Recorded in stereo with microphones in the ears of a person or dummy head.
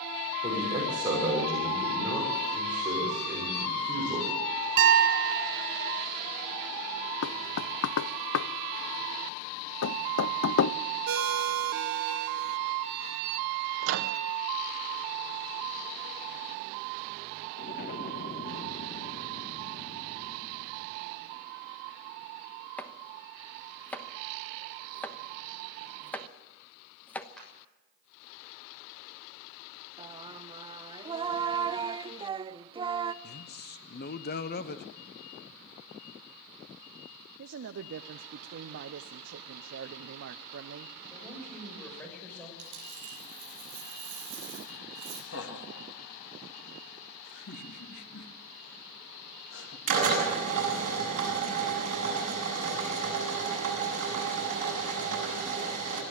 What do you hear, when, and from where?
0.4 s a man speaking: 25° right (ahead or behind), 6.5 m
4.8 s a piano: 75° right (ahead or behind), 1.2 m
7.2 s knocking: 70° left (ahead or behind), 0.6 m
11.1 s a ringtone: 70° right (ahead or behind), 1.3 m
13.8 s a microwave: 75° right (ahead or behind), 1.2 m
17.6 s an explosion: 55° left (ahead or behind), 1.8 m
22.8 s chopping: 5° left (ahead or behind), 1.0 m
27.4 s a clap: centre (ahead or behind), 7 m
30.0 s singing: 30° right (ahead or behind), 0.7 m
33.2 s a man speaking: 45° left (ahead or behind), 1.1 m
37.4 s a woman speaking: 70° right (ahead or behind), 0.7 m
41.1 s a man speaking: 5° left (ahead or behind), 6.5 m
42.6 s a dropped coin: 65° right (ahead or behind), 8 m
45.3 s laughter: 75° left (ahead or behind), 2.5 m
49.9 s a drill: 55° right (ahead or behind), 6.5 m